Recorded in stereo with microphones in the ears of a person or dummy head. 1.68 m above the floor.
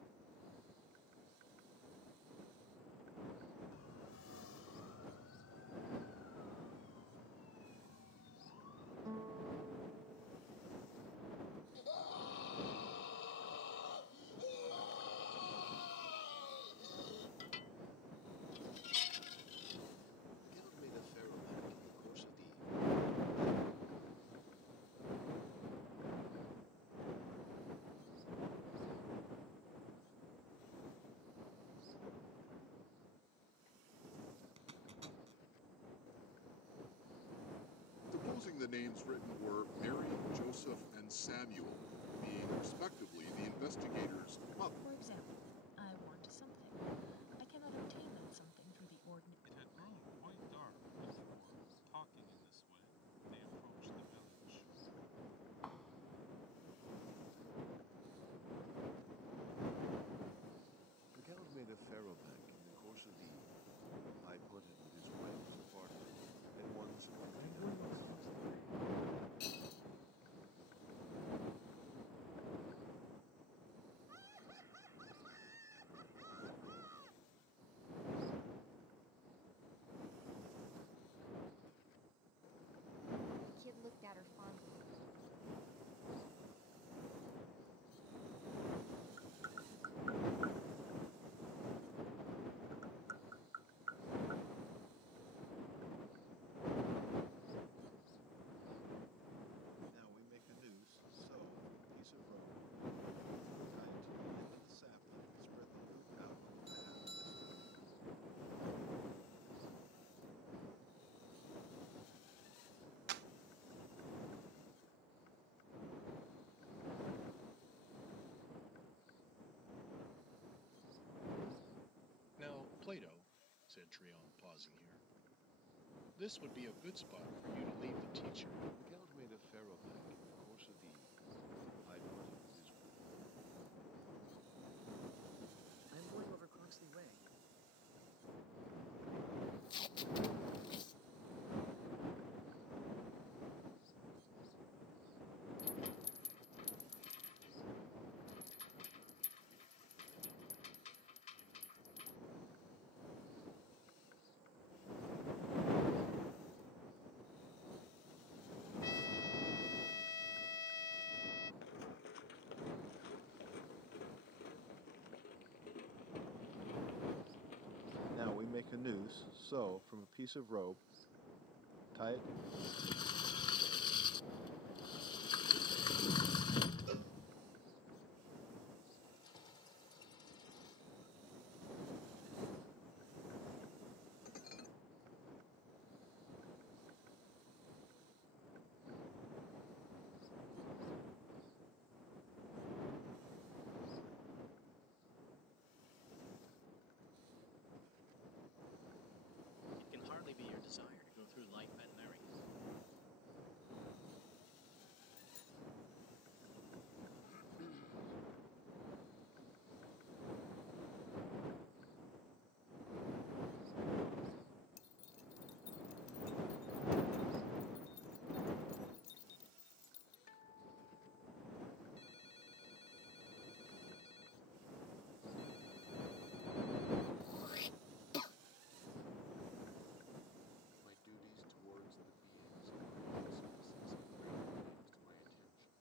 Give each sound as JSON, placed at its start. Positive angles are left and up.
{"t": 3.7, "sound": "a siren", "side_deg": 75}
{"t": 9.1, "sound": "a guitar", "side_deg": -25}
{"t": 11.8, "sound": "a scream", "side_deg": 70}
{"t": 17.4, "sound": "dishes clattering", "side_deg": 45}
{"t": 20.4, "sound": "a man speaking", "side_deg": 80}
{"t": 34.6, "sound": "a zipper", "side_deg": -35}
{"t": 38.1, "sound": "a man speaking", "side_deg": 50}
{"t": 44.8, "sound": "a woman speaking", "side_deg": 85}
{"t": 49.5, "sound": "a man speaking", "side_deg": 85}
{"t": 55.6, "sound": "a thud", "side_deg": 5}
{"t": 61.1, "sound": "a man speaking", "side_deg": -15}
{"t": 67.4, "sound": "a man speaking", "side_deg": 60}
{"t": 69.4, "sound": "breaking glass", "side_deg": 65}
{"t": 74.1, "sound": "laughter", "side_deg": -20}
{"t": 83.5, "sound": "a woman speaking", "side_deg": -15}
{"t": 89.2, "sound": "tapping", "side_deg": -20}
{"t": 99.9, "sound": "a man speaking", "side_deg": -85}
{"t": 106.7, "sound": "a doorbell", "side_deg": -30}
{"t": 113.1, "sound": "a clap", "side_deg": -60}
{"t": 122.4, "sound": "a man speaking", "side_deg": 0}
{"t": 128.8, "sound": "a man speaking", "side_deg": -10}
{"t": 135.9, "sound": "a man speaking", "side_deg": -80}
{"t": 139.4, "sound": "tape being pulled", "side_deg": 30}
{"t": 145.6, "sound": "a rattle", "side_deg": 40}
{"t": 158.8, "sound": "a trumpet", "side_deg": 20}
{"t": 161.6, "sound": "running footsteps", "side_deg": 70}
{"t": 168.1, "sound": "a man speaking", "side_deg": -20}
{"t": 172.4, "sound": "a sliding door", "side_deg": 30}
{"t": 176.9, "sound": "a cowbell", "side_deg": -80}
{"t": 179.0, "sound": "keys jangling", "side_deg": 25}
{"t": 184.2, "sound": "dishes clattering", "side_deg": 45}
{"t": 199.8, "sound": "a man speaking", "side_deg": 85}
{"t": 205.2, "sound": "a bicycle bell", "side_deg": 75}
{"t": 207.2, "sound": "throat clearing", "side_deg": 50}
{"t": 214.8, "sound": "keys jangling", "side_deg": 45}
{"t": 220.3, "sound": "a guitar", "side_deg": 45}
{"t": 222.0, "sound": "a ringtone", "side_deg": 30}
{"t": 227.2, "sound": "throat clearing", "side_deg": 25}
{"t": 230.8, "sound": "a man speaking", "side_deg": 25}